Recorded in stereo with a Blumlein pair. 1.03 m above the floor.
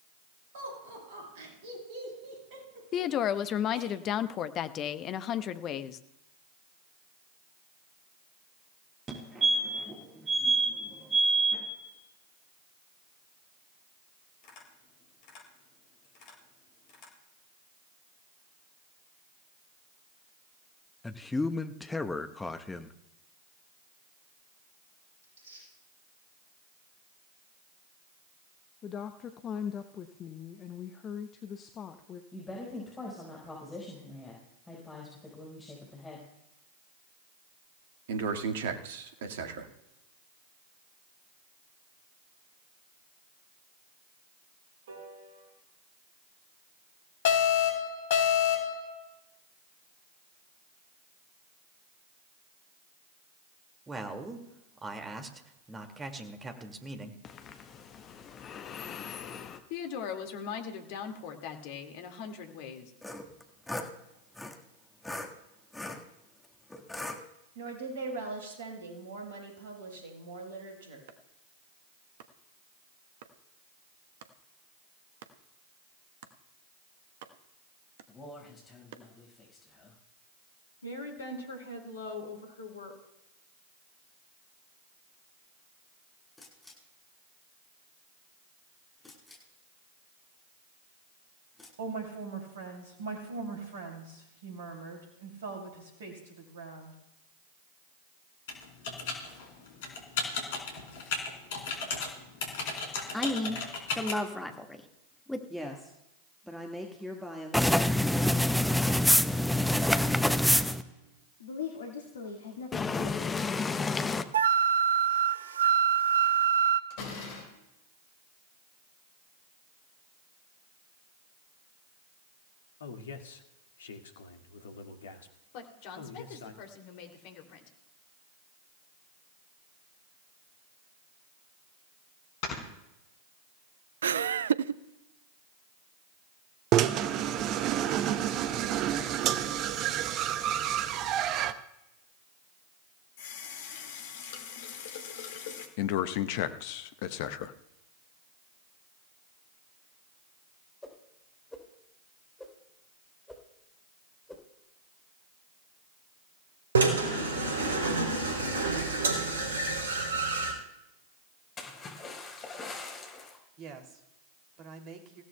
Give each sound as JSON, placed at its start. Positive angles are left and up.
{"t": 0.5, "sound": "laughter", "azimuth_deg": -60, "distance_m": 9.0}
{"t": 2.9, "sound": "a woman speaking", "azimuth_deg": 30, "distance_m": 0.9}
{"t": 9.1, "sound": "a fire alarm", "azimuth_deg": -20, "distance_m": 3.5}
{"t": 14.4, "sound": "tapping", "azimuth_deg": 40, "distance_m": 7.5}
{"t": 21.0, "sound": "a man speaking", "azimuth_deg": 10, "distance_m": 1.0}
{"t": 25.2, "sound": "tearing paper", "azimuth_deg": -65, "distance_m": 8.5}
{"t": 28.8, "sound": "a woman speaking", "azimuth_deg": 25, "distance_m": 0.8}
{"t": 32.3, "sound": "a woman speaking", "azimuth_deg": 10, "distance_m": 4.5}
{"t": 38.1, "sound": "a man speaking", "azimuth_deg": -55, "distance_m": 1.8}
{"t": 44.9, "sound": "a piano", "azimuth_deg": -55, "distance_m": 4.0}
{"t": 47.2, "sound": "an alarm", "azimuth_deg": 55, "distance_m": 4.0}
{"t": 53.9, "sound": "a man speaking", "azimuth_deg": -15, "distance_m": 2.0}
{"t": 57.2, "sound": "breathing", "azimuth_deg": 30, "distance_m": 1.1}
{"t": 59.7, "sound": "a woman speaking", "azimuth_deg": 45, "distance_m": 2.0}
{"t": 63.0, "sound": "sawing", "azimuth_deg": 5, "distance_m": 1.6}
{"t": 67.5, "sound": "a woman speaking", "azimuth_deg": -60, "distance_m": 5.5}
{"t": 71.1, "sound": "chopping", "azimuth_deg": -55, "distance_m": 1.1}
{"t": 78.1, "sound": "a man speaking", "azimuth_deg": 20, "distance_m": 5.0}
{"t": 80.8, "sound": "a woman speaking", "azimuth_deg": 70, "distance_m": 4.5}
{"t": 86.4, "sound": "a camera shutter", "azimuth_deg": 5, "distance_m": 9.0}
{"t": 91.8, "sound": "a woman speaking", "azimuth_deg": -60, "distance_m": 2.5}
{"t": 98.5, "sound": "typing on a keyboard", "azimuth_deg": 50, "distance_m": 4.0}
{"t": 103.1, "sound": "a woman speaking", "azimuth_deg": 5, "distance_m": 1.7}
{"t": 105.5, "sound": "a woman speaking", "azimuth_deg": 0, "distance_m": 1.6}
{"t": 107.5, "sound": "writing", "azimuth_deg": 5, "distance_m": 0.5}
{"t": 111.4, "sound": "a woman speaking", "azimuth_deg": 65, "distance_m": 1.8}
{"t": 112.7, "sound": "boiling", "azimuth_deg": 15, "distance_m": 0.8}
{"t": 114.3, "sound": "a flute", "azimuth_deg": -70, "distance_m": 0.6}
{"t": 116.9, "sound": "a door slam", "azimuth_deg": 45, "distance_m": 4.0}
{"t": 122.8, "sound": "a man speaking", "azimuth_deg": 65, "distance_m": 1.9}
{"t": 125.5, "sound": "a woman speaking", "azimuth_deg": 45, "distance_m": 2.5}
{"t": 132.4, "sound": "snoring", "azimuth_deg": 50, "distance_m": 4.5}
{"t": 134.0, "sound": "laughter", "azimuth_deg": -65, "distance_m": 0.5}
{"t": 136.7, "sound": "a drill", "azimuth_deg": -35, "distance_m": 0.8}
{"t": 143.2, "sound": "a running tap", "azimuth_deg": 55, "distance_m": 2.0}
{"t": 145.8, "sound": "a man speaking", "azimuth_deg": 50, "distance_m": 0.9}
{"t": 150.8, "sound": "a whoosh", "azimuth_deg": 5, "distance_m": 3.5}
{"t": 156.8, "sound": "a drill", "azimuth_deg": -70, "distance_m": 3.0}
{"t": 161.6, "sound": "a splash", "azimuth_deg": 25, "distance_m": 4.5}
{"t": 163.6, "sound": "a woman speaking", "azimuth_deg": -35, "distance_m": 2.5}